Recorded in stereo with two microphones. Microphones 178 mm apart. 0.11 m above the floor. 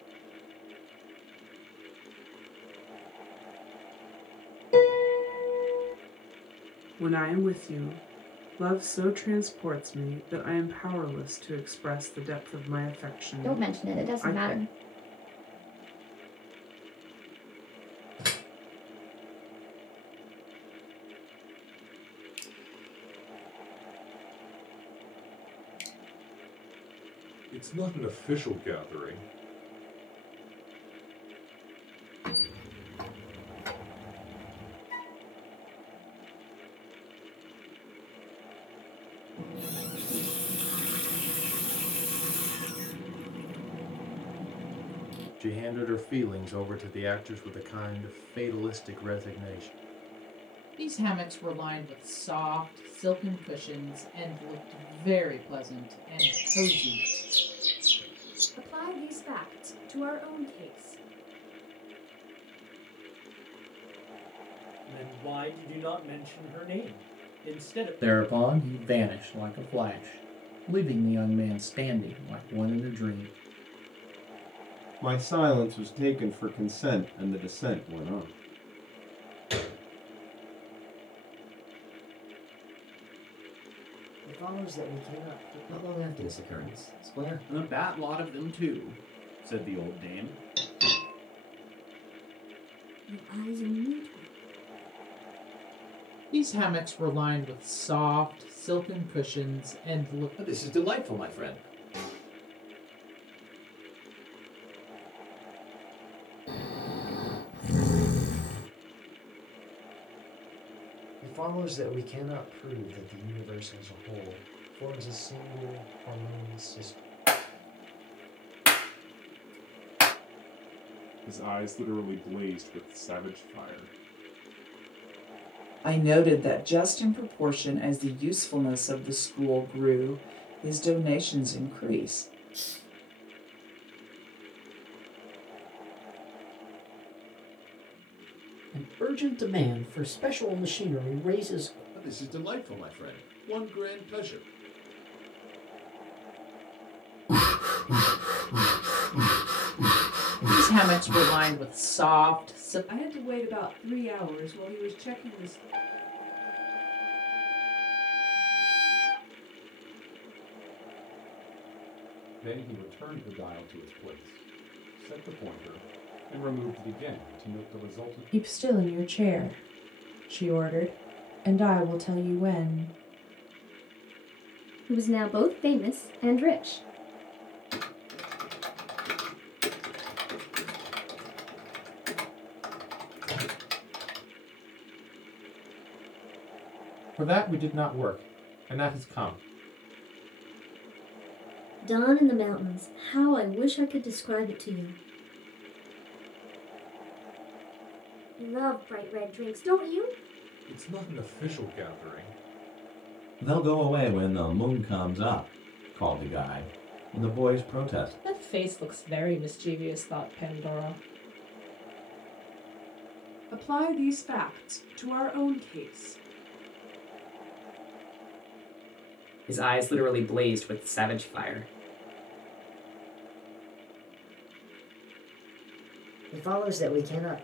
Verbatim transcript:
When I am with you, love so transports me that I am powerless to express the depth of my affection. Don't mention it, it doesn't I matter. It's not an official gathering. She handed her feelings over to the actors with a kind of fatalistic resignation. These hammocks were lined with soft, silken cushions and looked very pleasant and cozy. Apply these facts to our own case. Then why did you not mention her name? Instead of... Thereupon he vanished like a flash, leaving the young man standing like one in a dream. My silence was taken for consent, and the descent went on. It follows that we cannot... Not long after this occurrence, Square. And a bad lot of them, too, said the old dame. Your eyes are neutral. These hammocks were lined with soft, silken cushions and looked... Oh, this is delightful, my friend. It follows that we cannot prove that the universe as a whole forms a single harmonious system. His eyes literally blazed with savage fire. I noted that just in proportion as the usefulness of the school grew, his donations increased. An urgent demand for special machinery raises... Oh, this is delightful, my friend. One grand pleasure. These hammocks were lined with soft... So I had to wait about three hours while he was checking this... Then he returned the dial to its place, set the pointer, and removed it again to note the resultant... Keep still in your chair, she ordered, and I will tell you when. He was now both famous and rich. For that we did not work, and that has come. Dawn in the mountains. How I wish I could describe it to you. You love bright red drinks, don't you? It's not an official gathering. They'll go away when the moon comes up, called the guide, when the boys protest. That face looks very mischievous, thought Pandora. Apply these facts to our own case. His eyes literally blazed with savage fire. It follows that we cannot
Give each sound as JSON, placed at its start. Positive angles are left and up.
{"t": 4.7, "sound": "a piano", "side_deg": 45, "distance_m": 1.1}
{"t": 7.0, "sound": "a woman speaking", "side_deg": -10, "distance_m": 1.3}
{"t": 13.4, "sound": "a woman speaking", "side_deg": -5, "distance_m": 2.5}
{"t": 18.2, "sound": "dripping", "side_deg": -20, "distance_m": 1.3}
{"t": 22.4, "sound": "dripping", "side_deg": 50, "distance_m": 0.7}
{"t": 27.5, "sound": "a man speaking", "side_deg": 5, "distance_m": 1.3}
{"t": 32.2, "sound": "a squeak", "side_deg": -15, "distance_m": 0.8}
{"t": 34.9, "sound": "a flute", "side_deg": 45, "distance_m": 1.0}
{"t": 39.4, "sound": "a running tap", "side_deg": -35, "distance_m": 1.0}
{"t": 45.4, "sound": "a man speaking", "side_deg": 0, "distance_m": 1.1}
{"t": 50.8, "sound": "a woman speaking", "side_deg": -25, "distance_m": 2.0}
{"t": 56.2, "sound": "a bird", "side_deg": -10, "distance_m": 0.5}
{"t": 58.6, "sound": "a woman speaking", "side_deg": -20, "distance_m": 1.1}
{"t": 64.9, "sound": "a woman speaking", "side_deg": 10, "distance_m": 2.5}
{"t": 68.0, "sound": "a man speaking", "side_deg": -15, "distance_m": 1.3}
{"t": 75.0, "sound": "a man speaking", "side_deg": -15, "distance_m": 3.0}
{"t": 79.5, "sound": "a gunshot", "side_deg": -35, "distance_m": 1.0}
{"t": 84.3, "sound": "a man speaking", "side_deg": 30, "distance_m": 1.8}
{"t": 85.7, "sound": "a man speaking", "side_deg": 25, "distance_m": 1.3}
{"t": 87.5, "sound": "a man speaking", "side_deg": -10, "distance_m": 1.6}
{"t": 90.6, "sound": "cutlery clinking", "side_deg": -30, "distance_m": 1.0}
{"t": 93.1, "sound": "a woman speaking", "side_deg": -30, "distance_m": 1.6}
{"t": 96.3, "sound": "a woman speaking", "side_deg": -25, "distance_m": 1.9}
{"t": 100.4, "sound": "a man speaking", "side_deg": 5, "distance_m": 2.0}
{"t": 101.9, "sound": "a snare drum", "side_deg": -20, "distance_m": 2.0}
{"t": 106.5, "sound": "snoring", "side_deg": 75, "distance_m": 0.7}
{"t": 111.2, "sound": "a man speaking", "side_deg": -5, "distance_m": 1.7}
{"t": 117.3, "sound": "a clap", "side_deg": 10, "distance_m": 2.5}
{"t": 121.3, "sound": "a man speaking", "side_deg": -25, "distance_m": 2.0}
{"t": 125.8, "sound": "a woman speaking", "side_deg": 30, "distance_m": 1.6}
{"t": 132.5, "sound": "a hiss", "side_deg": -45, "distance_m": 0.9}
{"t": 138.7, "sound": "a man speaking", "side_deg": 5, "distance_m": 2.5}
{"t": 141.9, "sound": "a man speaking", "side_deg": 30, "distance_m": 1.2}
{"t": 147.3, "sound": "breathing", "side_deg": 10, "distance_m": 1.8}
{"t": 150.5, "sound": "a woman speaking", "side_deg": -10, "distance_m": 2.0}
{"t": 152.9, "sound": "a woman speaking", "side_deg": 30, "distance_m": 2.5}
{"t": 155.7, "sound": "a trumpet", "side_deg": -25, "distance_m": 1.7}
{"t": 162.4, "sound": "a man speaking", "side_deg": 10, "distance_m": 2.0}
{"t": 168.3, "sound": "a woman speaking", "side_deg": -5, "distance_m": 3.0}
{"t": 174.9, "sound": "a woman speaking", "side_deg": 10, "distance_m": 1.1}
{"t": 177.7, "sound": "typing on a keyboard", "side_deg": 0, "distance_m": 1.5}
{"t": 183.2, "sound": "a microwave", "side_deg": 30, "distance_m": 1.2}
{"t": 187.2, "sound": "a man speaking", "side_deg": -15, "distance_m": 3.0}
{"t": 191.8, "sound": "a woman speaking", "side_deg": 35, "distance_m": 1.3}
{"t": 198.4, "sound": "a woman speaking", "side_deg": -15, "distance_m": 1.1}
{"t": 200.7, "sound": "a man speaking", "side_deg": -5, "distance_m": 1.5}
{"t": 203.4, "sound": "a man speaking", "side_deg": 30, "distance_m": 1.8}
{"t": 208.2, "sound": "a woman speaking", "side_deg": 30, "distance_m": 1.7}
{"t": 213.5, "sound": "a woman speaking", "side_deg": 20, "distance_m": 1.5}
{"t": 219.5, "sound": "a man speaking", "side_deg": 5, "distance_m": 1.7}
{"t": 226.3, "sound": "a man speaking", "side_deg": -20, "distance_m": 1.2}